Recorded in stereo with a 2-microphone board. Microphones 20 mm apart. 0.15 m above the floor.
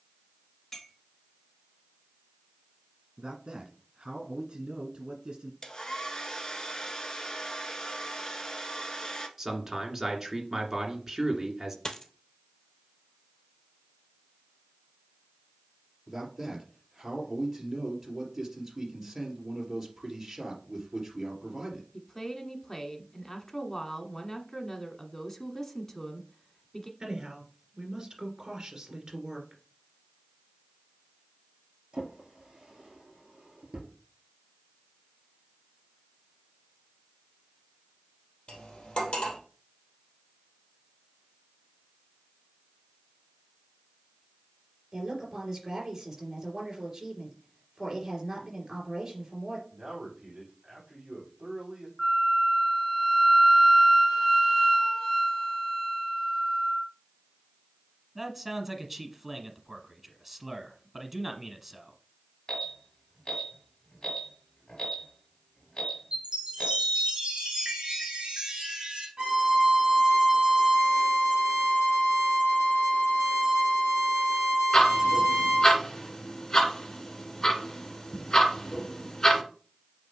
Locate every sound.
0.7 s a clink: 15° left (ahead or behind), 1.5 m
3.2 s a man speaking: 40° right (ahead or behind), 1.8 m
5.6 s a hair dryer: 40° left (ahead or behind), 1.0 m
9.4 s a man speaking: 15° right (ahead or behind), 2.0 m
11.8 s a dropped coin: 40° left (ahead or behind), 1.1 m
16.1 s a man speaking: 15° right (ahead or behind), 2.5 m
21.9 s a woman speaking: 30° left (ahead or behind), 1.2 m
27.0 s a woman speaking: 30° right (ahead or behind), 2 m
31.9 s a drawer: 55° right (ahead or behind), 4.5 m
38.5 s cutlery clinking: 75° left (ahead or behind), 2 m
44.9 s a woman speaking: 20° right (ahead or behind), 3.5 m
49.7 s a man speaking: 40° right (ahead or behind), 4.5 m
52.0 s a flute: 20° left (ahead or behind), 1.1 m
58.1 s a man speaking: 5° right (ahead or behind), 1.1 m
62.5 s an alarm: 55° left (ahead or behind), 4 m
66.1 s a chime: 55° right (ahead or behind), 4.5 m
69.2 s a violin: 50° right (ahead or behind), 3 m
74.7 s ticking: 40° left (ahead or behind), 2 m